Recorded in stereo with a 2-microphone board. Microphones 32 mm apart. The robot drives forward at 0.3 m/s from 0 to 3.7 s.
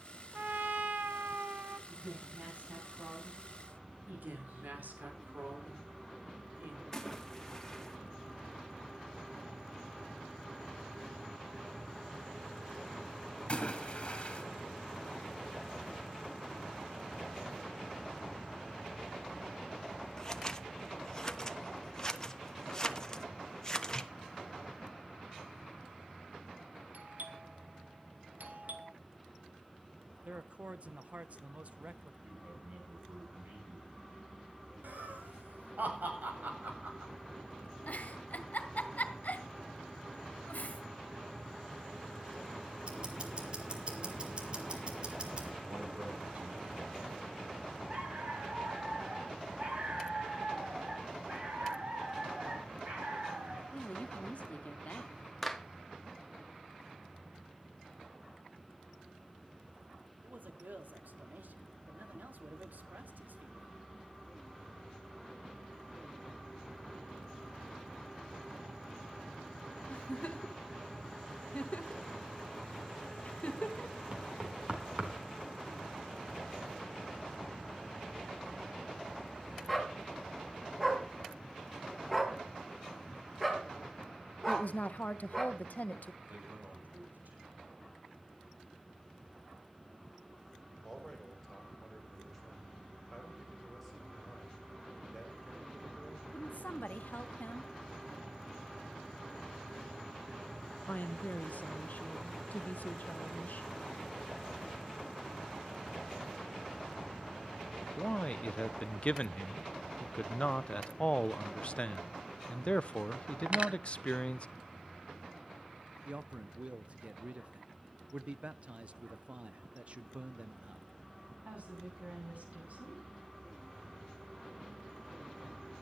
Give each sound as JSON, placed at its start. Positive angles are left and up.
{"t": 0.3, "sound": "a trumpet", "side_deg": -65, "distance_m": 1.4}
{"t": 1.9, "sound": "a woman speaking", "side_deg": -55, "distance_m": 8.5}
{"t": 4.1, "sound": "a woman speaking", "side_deg": -80, "distance_m": 5.0}
{"t": 6.9, "sound": "a splash", "side_deg": 15, "distance_m": 3.0}
{"t": 13.5, "sound": "a splash", "side_deg": 35, "distance_m": 3.5}
{"t": 20.2, "sound": "scissors", "side_deg": 20, "distance_m": 1.1}
{"t": 26.9, "sound": "a doorbell", "side_deg": -70, "distance_m": 2.0}
{"t": 30.2, "sound": "a man speaking", "side_deg": -50, "distance_m": 0.8}
{"t": 32.2, "sound": "a man speaking", "side_deg": -70, "distance_m": 8.5}
{"t": 34.8, "sound": "laughter", "side_deg": -90, "distance_m": 6.5}
{"t": 37.9, "sound": "a giggle", "side_deg": 60, "distance_m": 2.0}
{"t": 42.8, "sound": "ticking", "side_deg": -40, "distance_m": 4.0}
{"t": 45.6, "sound": "a man speaking", "side_deg": -50, "distance_m": 10.0}
{"t": 47.9, "sound": "a dog barking", "side_deg": -45, "distance_m": 4.5}
{"t": 53.7, "sound": "a woman speaking", "side_deg": 55, "distance_m": 1.8}
{"t": 55.4, "sound": "a clap", "side_deg": 5, "distance_m": 1.7}
{"t": 60.2, "sound": "a man speaking", "side_deg": -85, "distance_m": 2.0}
{"t": 69.9, "sound": "a giggle", "side_deg": 45, "distance_m": 1.7}
{"t": 74.1, "sound": "knocking", "side_deg": -40, "distance_m": 4.0}
{"t": 79.7, "sound": "a dog barking", "side_deg": -5, "distance_m": 5.0}
{"t": 84.5, "sound": "a woman speaking", "side_deg": 65, "distance_m": 1.3}
{"t": 86.2, "sound": "a man speaking", "side_deg": -75, "distance_m": 5.5}
{"t": 90.8, "sound": "a man speaking", "side_deg": -5, "distance_m": 7.0}
{"t": 96.3, "sound": "a woman speaking", "side_deg": 70, "distance_m": 1.6}
{"t": 100.9, "sound": "a woman speaking", "side_deg": 65, "distance_m": 1.2}
{"t": 107.8, "sound": "a man speaking", "side_deg": 40, "distance_m": 0.6}
{"t": 113.5, "sound": "cutlery clinking", "side_deg": -45, "distance_m": 0.6}
{"t": 116.0, "sound": "a man speaking", "side_deg": -45, "distance_m": 0.6}
{"t": 121.5, "sound": "a woman speaking", "side_deg": -55, "distance_m": 8.5}